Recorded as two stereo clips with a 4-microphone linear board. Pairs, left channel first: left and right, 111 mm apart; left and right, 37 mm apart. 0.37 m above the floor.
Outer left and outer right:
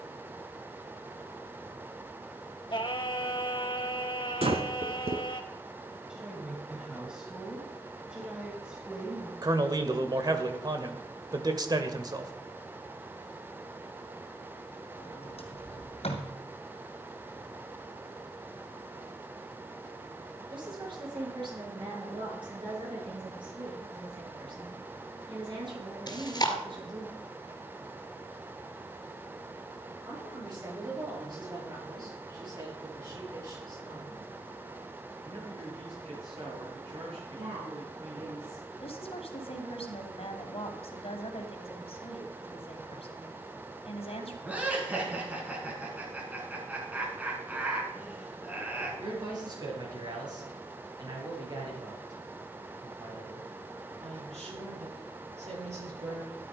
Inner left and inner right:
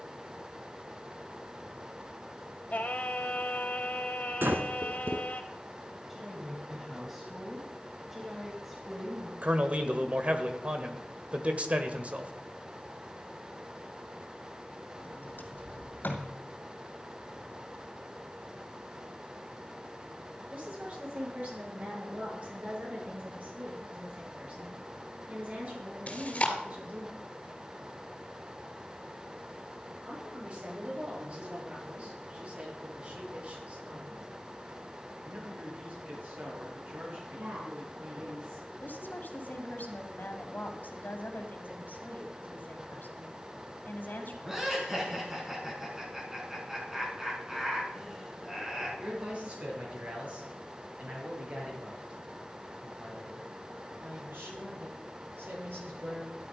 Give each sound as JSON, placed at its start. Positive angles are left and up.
{"t": 2.7, "sound": "singing", "side_deg": 50, "distance_m": 1.0}
{"t": 4.4, "sound": "breathing", "side_deg": -65, "distance_m": 1.2}
{"t": 6.1, "sound": "a woman speaking", "side_deg": -10, "distance_m": 2.5}
{"t": 9.4, "sound": "a man speaking", "side_deg": -40, "distance_m": 1.5}
{"t": 15.0, "sound": "a sliding door", "side_deg": 65, "distance_m": 2.0}
{"t": 20.5, "sound": "a woman speaking", "side_deg": -45, "distance_m": 7.0}
{"t": 26.1, "sound": "chewing", "side_deg": 40, "distance_m": 2.0}
{"t": 30.1, "sound": "a woman speaking", "side_deg": -40, "distance_m": 9.0}
{"t": 35.2, "sound": "a man speaking", "side_deg": -55, "distance_m": 8.0}
{"t": 37.3, "sound": "a woman speaking", "side_deg": -70, "distance_m": 4.5}
{"t": 38.8, "sound": "a woman speaking", "side_deg": 65, "distance_m": 2.5}
{"t": 44.4, "sound": "laughter", "side_deg": -15, "distance_m": 5.0}
{"t": 49.0, "sound": "a man speaking", "side_deg": -40, "distance_m": 7.5}
{"t": 54.0, "sound": "a woman speaking", "side_deg": -80, "distance_m": 9.0}